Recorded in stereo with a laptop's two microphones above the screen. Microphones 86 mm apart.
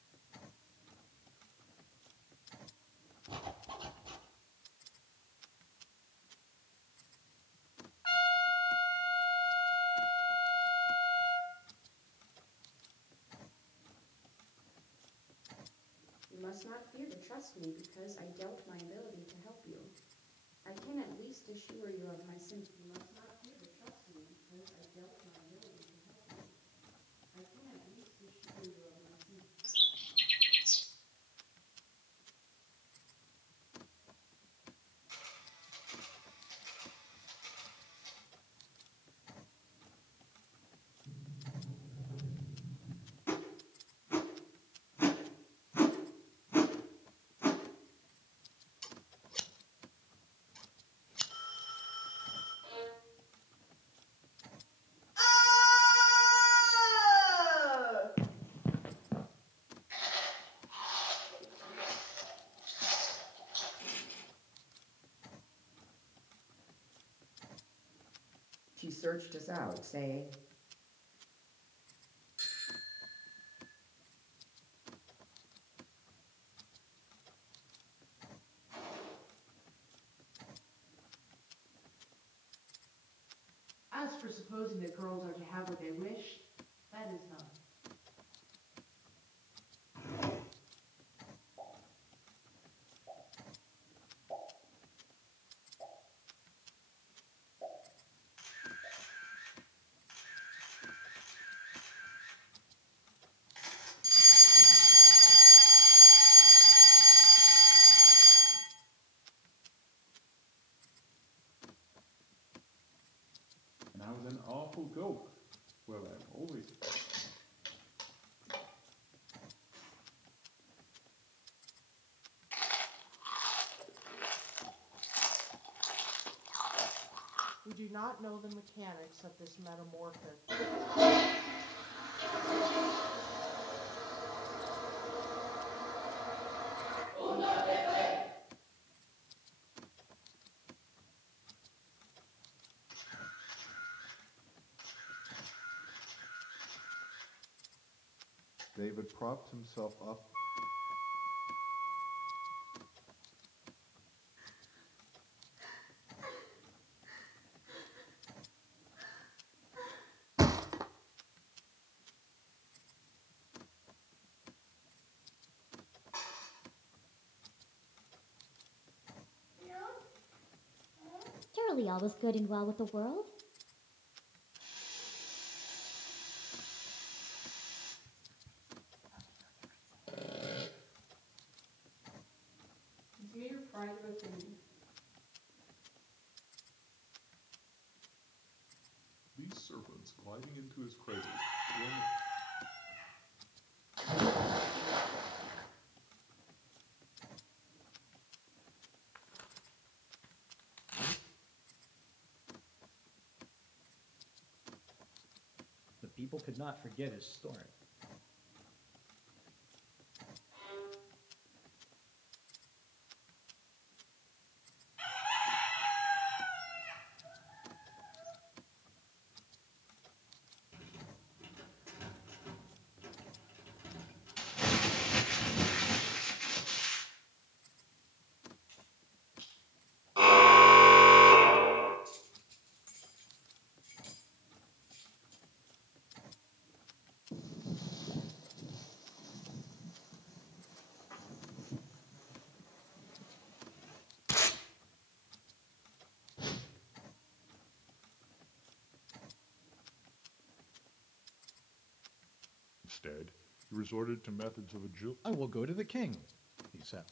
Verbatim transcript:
You must not fear to trust me because I doubt my ability to help you. I can at least assure you of my sympathy. You must not fear to trust me because I doubt my ability to help you. I can at least assure you of my sympathy. She searched us out, saying, as for supposing that girls are to have what they wish, that is none. And I was an awful goat. Well, I've always been. We do not know the mechanics of this metamorphosis. David propped himself up. Surely all was good and well with the world. It's mere pride of opinion. These serpents gliding into his cradle. The people could not forget his story. Instead, he resorted to methods of agility. I will go to the king, he said.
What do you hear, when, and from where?
3.3 s a zipper: 70° right (ahead or behind), 2.5 m
8.0 s a trumpet: 75° left (ahead or behind), 6.5 m
16.3 s a woman speaking: 40° left (ahead or behind), 3 m
22.8 s a woman speaking: 20° right (ahead or behind), 9.5 m
29.6 s a bird: 15° left (ahead or behind), 0.9 m
35.1 s a camera shutter: 45° right (ahead or behind), 9.5 m
41.0 s a sliding door: 10° right (ahead or behind), 6.5 m
43.3 s a whoosh: 25° left (ahead or behind), 1.9 m
48.8 s scissors: 5° left (ahead or behind), 0.6 m
51.3 s a phone ringing: 5° right (ahead or behind), 7 m
52.6 s a violin: 80° right, 1.3 m
55.2 s a scream: 40° left (ahead or behind), 5.5 m
58.2 s running footsteps: 30° left (ahead or behind), 1.4 m; by 59.3 s 10° left (ahead or behind), 1.6 m
59.9 s chewing: 25° right (ahead or behind), 7 m
63.8 s a rattle: 20° left (ahead or behind), 1.8 m
68.8 s a woman speaking: 35° right (ahead or behind), 1.7 m
72.4 s a bicycle bell: 30° right (ahead or behind), 8 m
78.7 s a gunshot: 40° right (ahead or behind), 6.5 m
83.9 s a woman speaking: 20° right (ahead or behind), 9.5 m
90.0 s a drawer: 30° left (ahead or behind), 0.8 m
91.6 s a pop: 10° right (ahead or behind), 9 m
98.4 s a camera shutter: 10° left (ahead or behind), 4.5 m
104.0 s a fire alarm: 45° right (ahead or behind), 2 m
113.9 s a man speaking: 55° right (ahead or behind), 1.8 m
116.8 s crushing: 55° left (ahead or behind), 4.5 m
119.7 s a dropped coin: 50° right (ahead or behind), 7 m
122.5 s chewing: 20° left (ahead or behind), 1.3 m
127.7 s a woman speaking: 50° right (ahead or behind), 1.5 m
130.5 s a toilet flushing: 55° right (ahead or behind), 9 m
137.1 s a shout: 70° right (ahead or behind), 4.5 m
142.9 s a camera shutter: 80° left, 4.5 m
148.8 s a man speaking: 50° left (ahead or behind), 1.6 m
150.3 s a flute: 30° left (ahead or behind), 1.7 m
154.4 s crying: 35° right (ahead or behind), 4.5 m
160.4 s a thud: 45° right (ahead or behind), 0.7 m
166.1 s dishes clattering: 30° left (ahead or behind), 5.5 m
169.6 s a child speaking: 5° right (ahead or behind), 3 m
171.5 s a woman speaking: 75° left (ahead or behind), 0.8 m
174.6 s a running tap: 75° right (ahead or behind), 3.5 m
178.1 s whispering: 30° right (ahead or behind), 0.7 m
180.1 s sawing: 80° left, 1.7 m
183.2 s a woman speaking: 10° right (ahead or behind), 8.5 m
189.3 s a man speaking: 55° left (ahead or behind), 1.5 m
191.1 s a bird: 25° right (ahead or behind), 10 m
194.0 s a splash: 70° right (ahead or behind), 1.9 m
199.2 s tearing paper: 20° left (ahead or behind), 1.2 m
206.0 s a man speaking: 15° right (ahead or behind), 1.3 m
210.5 s a violin: 65° right (ahead or behind), 8 m
215.0 s a bird: 15° left (ahead or behind), 2.5 m
220.7 s a rattle: 30° right (ahead or behind), 5 m
224.4 s crumpling: 10° left (ahead or behind), 2.0 m
228.7 s a finger snap: 25° right (ahead or behind), 9.5 m
230.2 s a car horn: 70° right (ahead or behind), 4 m
232.1 s keys jangling: 70° right (ahead or behind), 6 m
237.3 s footsteps: 40° left (ahead or behind), 1.4 m; by 244.0 s 35° left (ahead or behind), 3.5 m
244.3 s tape being pulled: 35° left (ahead or behind), 1.6 m
246.4 s a whoosh: 60° left (ahead or behind), 1.4 m
252.8 s a man speaking: 10° left (ahead or behind), 0.6 m
255.2 s a man speaking: 5° left (ahead or behind), 0.8 m